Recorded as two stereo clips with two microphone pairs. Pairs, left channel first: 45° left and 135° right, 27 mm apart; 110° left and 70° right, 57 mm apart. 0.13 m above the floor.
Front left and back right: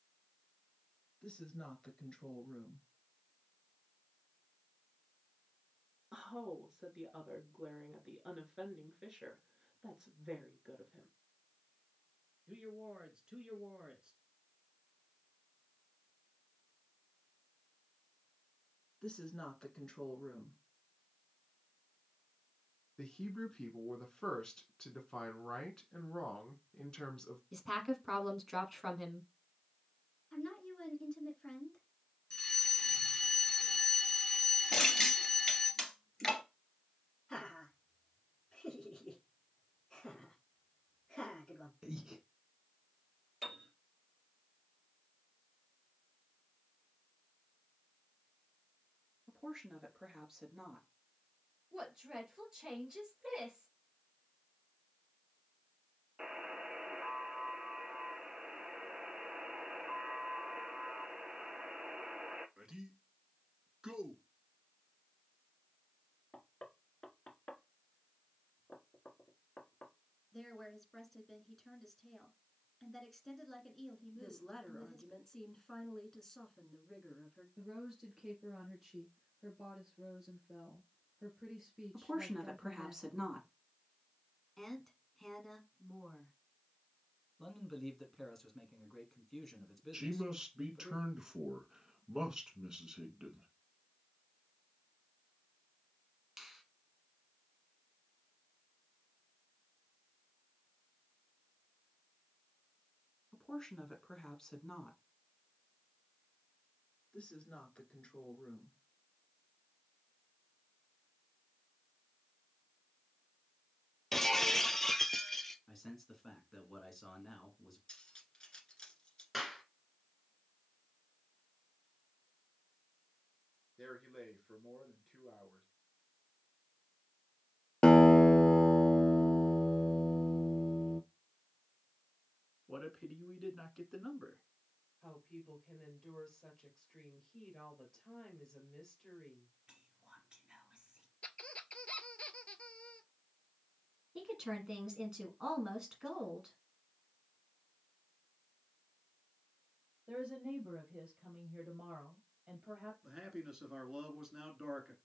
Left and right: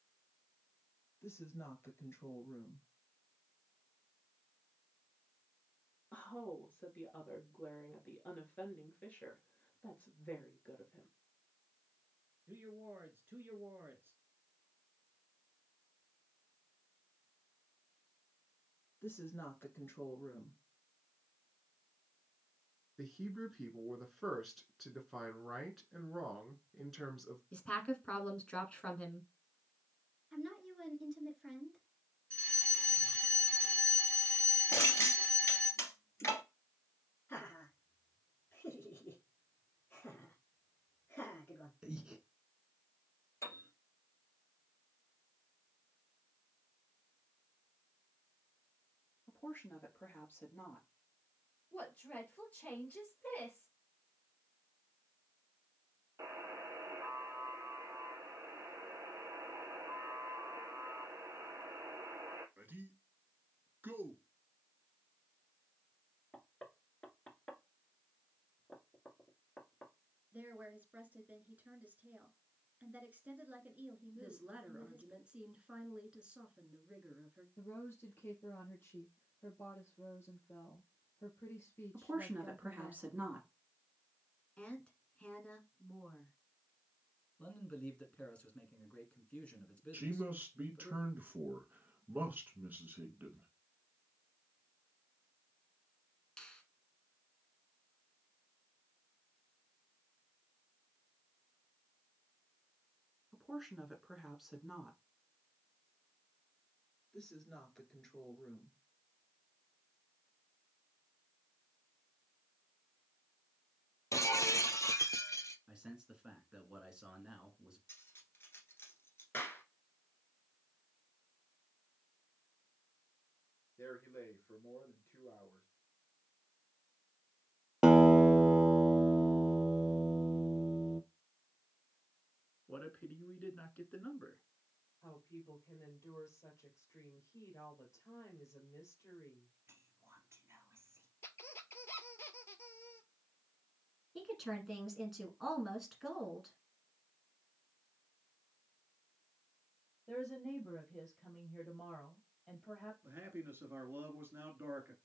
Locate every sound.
1.2 s a woman speaking: 90° left, 2.5 m
6.1 s a woman speaking: 160° left, 2 m
12.5 s a man speaking: 90° right, 1.4 m
19.0 s a woman speaking: 95° left, 1.4 m
23.0 s a man speaking: 20° left, 1.1 m
27.5 s a woman speaking: 120° left, 1.1 m
30.3 s a woman speaking: 20° left, 1.7 m
32.3 s a fire alarm: 55° left, 2.5 m
34.7 s crushing: 125° left, 3 m
37.3 s laughter: 110° left, 1.7 m
41.8 s breathing: 120° right, 1.2 m
43.4 s a piano: 130° left, 2.5 m
49.3 s a woman speaking: 160° left, 2.5 m
51.7 s a woman speaking: 165° left, 3 m
56.2 s a buzzer: 80° right, 0.7 m
62.6 s a man speaking: 95° right, 1.3 m
66.3 s knocking: 45° left, 1.8 m
70.3 s a woman speaking: 30° right, 1.3 m
74.2 s a woman speaking: 15° right, 1.4 m
77.6 s a woman speaking: 145° left, 2.0 m
81.9 s a woman speaking: 80° right, 1.7 m
84.6 s a woman speaking: 95° left, 1.0 m
87.4 s a man speaking: 120° left, 1.3 m
89.9 s a man speaking: 80° right, 1.4 m
96.4 s a finger snap: 165° left, 1.0 m
103.3 s a woman speaking: 10° left, 1.3 m
107.1 s a woman speaking: 30° left, 2 m
114.1 s breaking glass: 120° left, 0.6 m
115.7 s a man speaking: 20° right, 1.5 m
117.9 s cutlery clinking: 85° left, 1.3 m
119.3 s a clap: 140° left, 1.3 m
123.8 s a man speaking: 130° left, 2 m
127.8 s a guitar: straight ahead, 0.5 m
132.7 s a man speaking: 125° left, 1.1 m
135.0 s a woman speaking: 115° left, 3 m
139.7 s whispering: 90° right, 2 m
141.2 s a squeak: 70° left, 0.5 m
144.2 s a woman speaking: 150° right, 1.6 m
150.1 s a woman speaking: 170° right, 2.5 m
153.0 s a man speaking: 75° right, 1.7 m